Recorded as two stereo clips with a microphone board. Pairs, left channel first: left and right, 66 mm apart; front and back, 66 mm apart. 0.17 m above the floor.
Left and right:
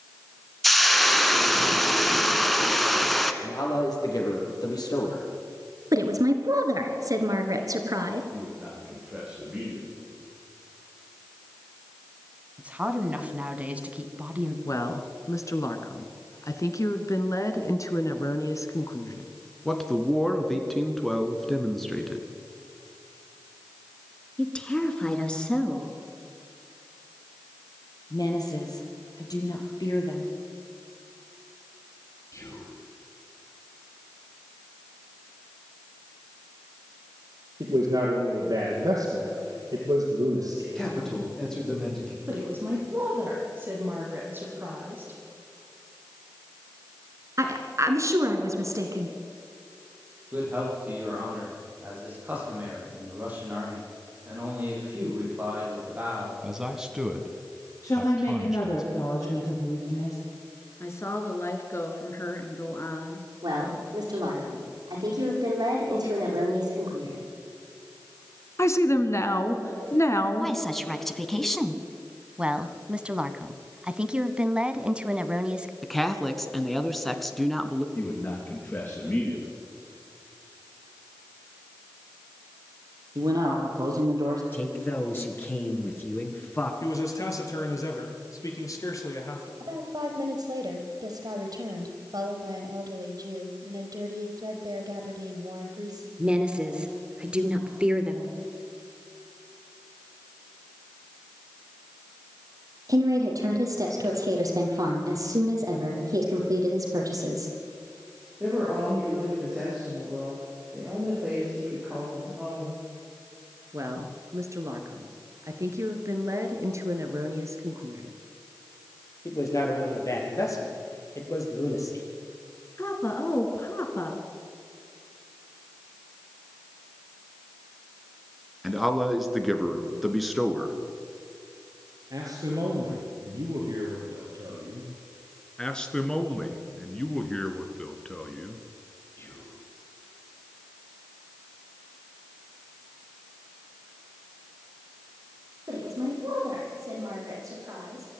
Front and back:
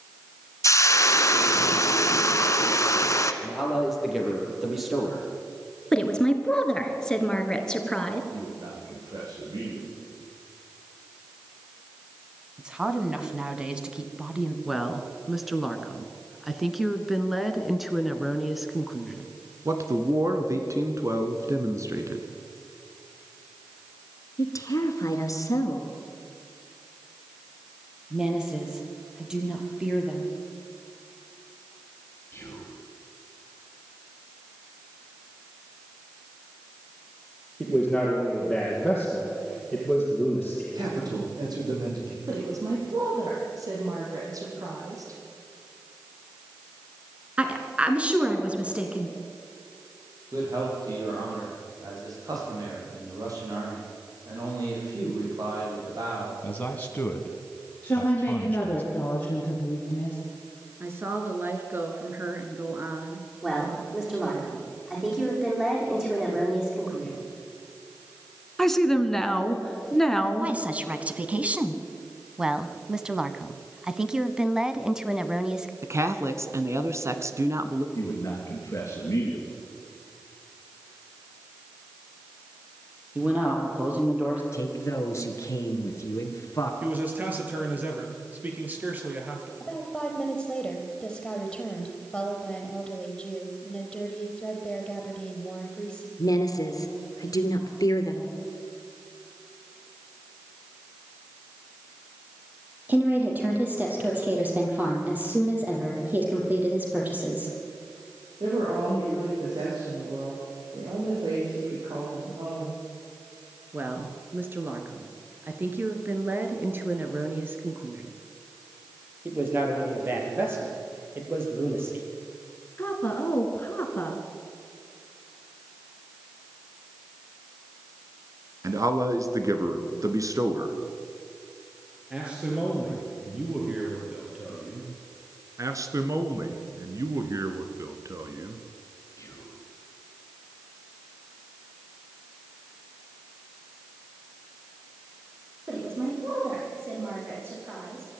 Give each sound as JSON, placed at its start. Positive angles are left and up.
{"t": 0.6, "sound": "frying", "azimuth_deg": 5, "distance_m": 1.3}
{"t": 3.4, "sound": "a man speaking", "azimuth_deg": 95, "distance_m": 5.0}
{"t": 5.9, "sound": "a woman speaking", "azimuth_deg": -80, "distance_m": 2.5}
{"t": 8.3, "sound": "a man speaking", "azimuth_deg": -165, "distance_m": 8.5}
{"t": 12.6, "sound": "a woman speaking", "azimuth_deg": -120, "distance_m": 1.7}
{"t": 14.7, "sound": "a woman speaking", "azimuth_deg": 95, "distance_m": 1.8}
{"t": 19.6, "sound": "a man speaking", "azimuth_deg": 175, "distance_m": 2.5}
{"t": 24.4, "sound": "a woman speaking", "azimuth_deg": 15, "distance_m": 2.5}
{"t": 28.1, "sound": "a woman speaking", "azimuth_deg": 100, "distance_m": 5.0}
{"t": 32.3, "sound": "whispering", "azimuth_deg": 55, "distance_m": 6.5}
{"t": 37.6, "sound": "a man speaking", "azimuth_deg": -95, "distance_m": 4.5}
{"t": 40.8, "sound": "a man speaking", "azimuth_deg": 175, "distance_m": 7.0}
{"t": 42.3, "sound": "a woman speaking", "azimuth_deg": -150, "distance_m": 6.0}
{"t": 47.4, "sound": "a woman speaking", "azimuth_deg": -110, "distance_m": 2.0}
{"t": 50.3, "sound": "a man speaking", "azimuth_deg": -155, "distance_m": 8.5}
{"t": 56.4, "sound": "a man speaking", "azimuth_deg": -15, "distance_m": 1.6}
{"t": 57.8, "sound": "a woman speaking", "azimuth_deg": 60, "distance_m": 3.5}
{"t": 60.8, "sound": "a woman speaking", "azimuth_deg": 130, "distance_m": 3.0}
{"t": 63.4, "sound": "a woman speaking", "azimuth_deg": -100, "distance_m": 9.0}
{"t": 68.6, "sound": "a woman speaking", "azimuth_deg": 85, "distance_m": 1.6}
{"t": 70.4, "sound": "a woman speaking", "azimuth_deg": 170, "distance_m": 1.3}
{"t": 72.4, "sound": "a woman speaking", "azimuth_deg": -125, "distance_m": 1.0}
{"t": 75.8, "sound": "a woman speaking", "azimuth_deg": 180, "distance_m": 1.4}
{"t": 78.0, "sound": "a man speaking", "azimuth_deg": 35, "distance_m": 3.0}
{"t": 83.2, "sound": "a man speaking", "azimuth_deg": -110, "distance_m": 5.5}
{"t": 84.5, "sound": "a man speaking", "azimuth_deg": 40, "distance_m": 2.5}
{"t": 86.8, "sound": "a man speaking", "azimuth_deg": 120, "distance_m": 3.5}
{"t": 89.6, "sound": "a woman speaking", "azimuth_deg": -80, "distance_m": 4.5}
{"t": 96.2, "sound": "a woman speaking", "azimuth_deg": -15, "distance_m": 2.5}
{"t": 102.9, "sound": "a woman speaking", "azimuth_deg": -115, "distance_m": 5.0}
{"t": 108.4, "sound": "a woman speaking", "azimuth_deg": -170, "distance_m": 8.0}
{"t": 113.7, "sound": "a woman speaking", "azimuth_deg": -125, "distance_m": 2.5}
{"t": 119.2, "sound": "a man speaking", "azimuth_deg": 125, "distance_m": 4.5}
{"t": 122.8, "sound": "a woman speaking", "azimuth_deg": 50, "distance_m": 2.0}
{"t": 128.6, "sound": "a man speaking", "azimuth_deg": 180, "distance_m": 1.9}
{"t": 132.1, "sound": "a man speaking", "azimuth_deg": -105, "distance_m": 4.0}
{"t": 135.6, "sound": "a man speaking", "azimuth_deg": 165, "distance_m": 2.0}
{"t": 139.2, "sound": "whispering", "azimuth_deg": 40, "distance_m": 4.5}
{"t": 145.7, "sound": "a woman speaking", "azimuth_deg": -125, "distance_m": 10.0}